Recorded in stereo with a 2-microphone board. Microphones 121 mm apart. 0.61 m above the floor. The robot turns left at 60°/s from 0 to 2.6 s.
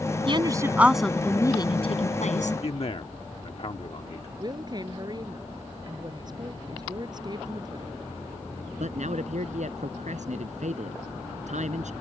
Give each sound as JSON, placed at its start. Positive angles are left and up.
{"t": 0.3, "sound": "a woman speaking", "azimuth_deg": -135}
{"t": 2.6, "sound": "a man speaking", "side_deg": 55}
{"t": 4.4, "sound": "a woman speaking", "side_deg": -35}
{"t": 8.8, "sound": "a man speaking", "side_deg": -75}